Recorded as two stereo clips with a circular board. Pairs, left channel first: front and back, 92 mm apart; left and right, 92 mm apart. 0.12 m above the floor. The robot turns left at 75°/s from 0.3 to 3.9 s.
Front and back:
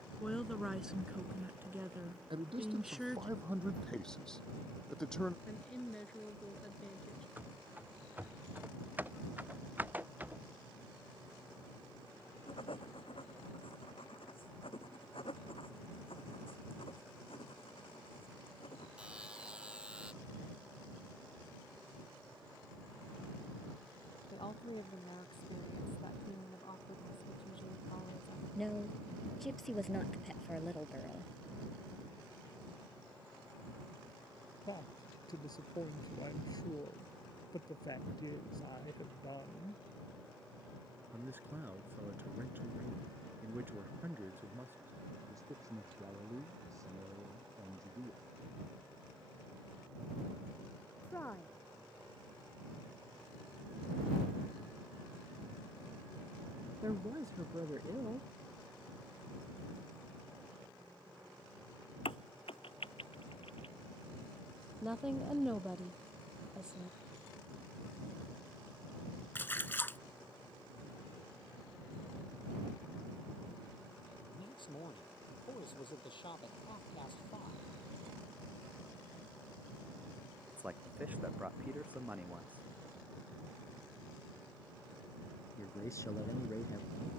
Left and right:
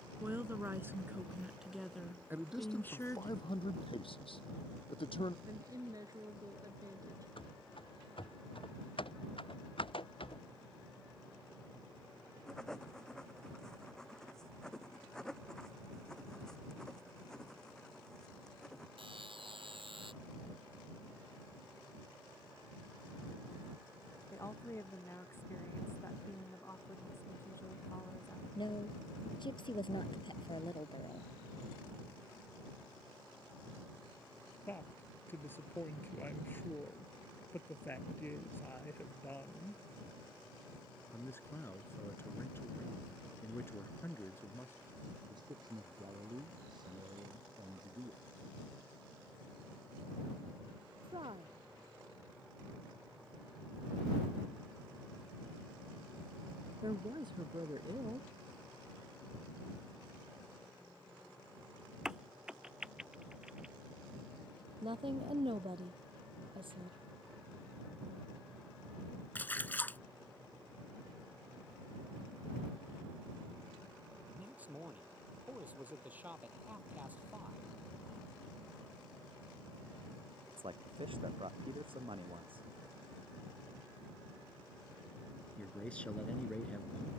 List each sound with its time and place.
0.2 s a woman speaking: 65° right; by 3.3 s 70° left
2.3 s a man speaking: 155° right; by 5.3 s 85° left
5.5 s a woman speaking: 75° right
7.4 s running footsteps: 110° left
12.5 s writing: 5° left
19.0 s a buzzer: 100° right
24.3 s a woman speaking: 30° left
28.6 s a woman speaking: 85° left
34.7 s a woman speaking: 30° left
41.1 s a man speaking: 130° left
45.2 s a man speaking: 125° right
51.0 s a woman speaking: 65° right
56.8 s a woman speaking: 125° right
62.0 s a crack: 10° right
64.8 s a woman speaking: 100° right
69.3 s a splash: 40° left
74.3 s a man speaking: 20° right
80.5 s a man speaking: 105° right
85.6 s a man speaking: 20° left